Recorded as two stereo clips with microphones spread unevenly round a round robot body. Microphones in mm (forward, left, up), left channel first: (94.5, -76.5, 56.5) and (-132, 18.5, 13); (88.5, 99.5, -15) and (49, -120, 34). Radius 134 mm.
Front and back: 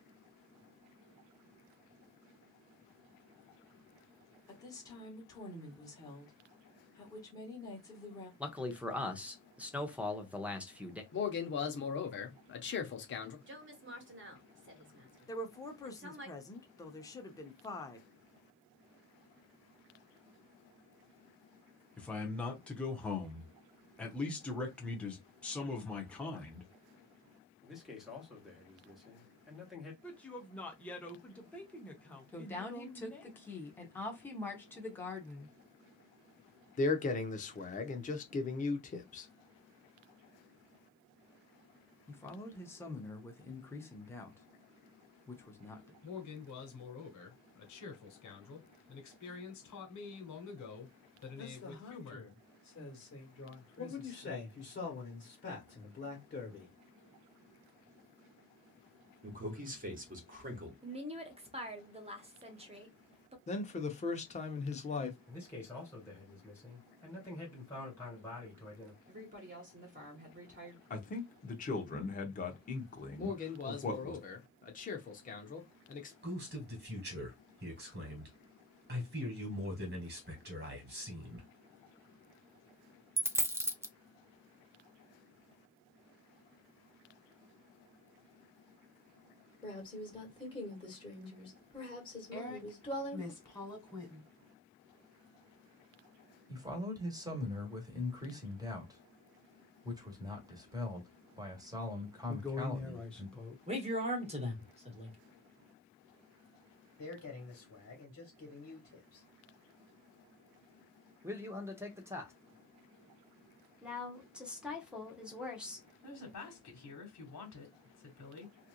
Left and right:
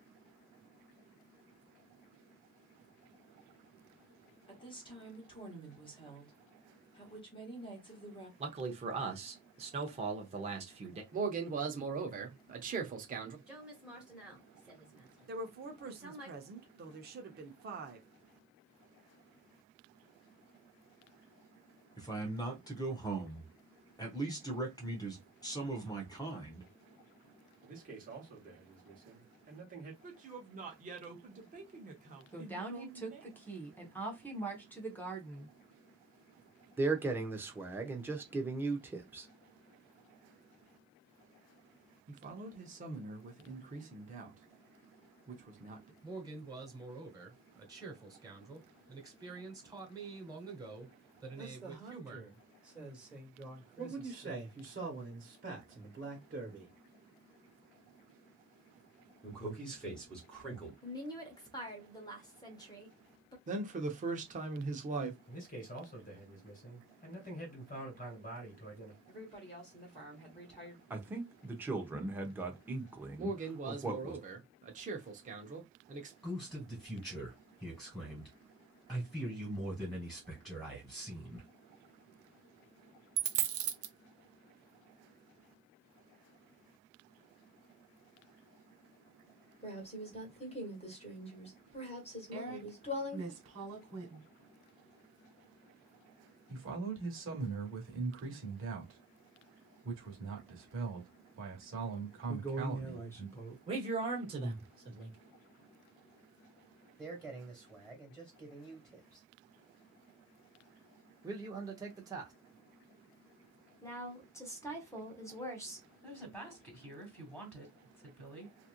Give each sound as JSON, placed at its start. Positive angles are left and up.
{"t": 4.5, "sound": "a woman speaking", "azimuth_deg": 60, "distance_m": 1.5}
{"t": 8.4, "sound": "a man speaking", "azimuth_deg": -155, "distance_m": 0.8}
{"t": 11.1, "sound": "a man speaking", "azimuth_deg": -50, "distance_m": 0.9}
{"t": 13.5, "sound": "a woman speaking", "azimuth_deg": 165, "distance_m": 1.3}
{"t": 15.3, "sound": "a woman speaking", "azimuth_deg": -105, "distance_m": 0.8}
{"t": 22.0, "sound": "a man speaking", "azimuth_deg": 75, "distance_m": 0.8}
{"t": 27.6, "sound": "a man speaking", "azimuth_deg": -135, "distance_m": 1.4}
{"t": 30.0, "sound": "a woman speaking", "azimuth_deg": -125, "distance_m": 1.0}
{"t": 32.3, "sound": "a woman speaking", "azimuth_deg": 70, "distance_m": 1.0}
{"t": 36.8, "sound": "a man speaking", "azimuth_deg": 0, "distance_m": 0.7}
{"t": 42.1, "sound": "a man speaking", "azimuth_deg": -115, "distance_m": 0.9}
{"t": 46.0, "sound": "a man speaking", "azimuth_deg": -20, "distance_m": 1.7}
{"t": 51.4, "sound": "a man speaking", "azimuth_deg": -5, "distance_m": 1.8}
{"t": 53.8, "sound": "a man speaking", "azimuth_deg": -65, "distance_m": 1.5}
{"t": 59.2, "sound": "a man speaking", "azimuth_deg": 150, "distance_m": 1.3}
{"t": 60.8, "sound": "a woman speaking", "azimuth_deg": 125, "distance_m": 0.9}
{"t": 63.5, "sound": "a man speaking", "azimuth_deg": -65, "distance_m": 0.9}
{"t": 65.3, "sound": "a man speaking", "azimuth_deg": 65, "distance_m": 2.0}
{"t": 69.1, "sound": "a woman speaking", "azimuth_deg": 150, "distance_m": 1.5}
{"t": 70.9, "sound": "a man speaking", "azimuth_deg": 0, "distance_m": 0.8}
{"t": 73.2, "sound": "a man speaking", "azimuth_deg": -60, "distance_m": 0.8}
{"t": 76.2, "sound": "a man speaking", "azimuth_deg": 155, "distance_m": 1.8}
{"t": 83.2, "sound": "a dropped coin", "azimuth_deg": -130, "distance_m": 0.6}
{"t": 89.6, "sound": "a woman speaking", "azimuth_deg": 50, "distance_m": 1.8}
{"t": 92.3, "sound": "a woman speaking", "azimuth_deg": -110, "distance_m": 1.7}
{"t": 96.5, "sound": "a man speaking", "azimuth_deg": -140, "distance_m": 1.3}
{"t": 102.3, "sound": "a man speaking", "azimuth_deg": 80, "distance_m": 0.9}
{"t": 103.7, "sound": "a man speaking", "azimuth_deg": -175, "distance_m": 1.3}
{"t": 107.0, "sound": "a man speaking", "azimuth_deg": -10, "distance_m": 1.9}
{"t": 111.2, "sound": "a man speaking", "azimuth_deg": 175, "distance_m": 0.8}
{"t": 113.8, "sound": "a woman speaking", "azimuth_deg": 100, "distance_m": 1.0}
{"t": 116.0, "sound": "a woman speaking", "azimuth_deg": 0, "distance_m": 1.6}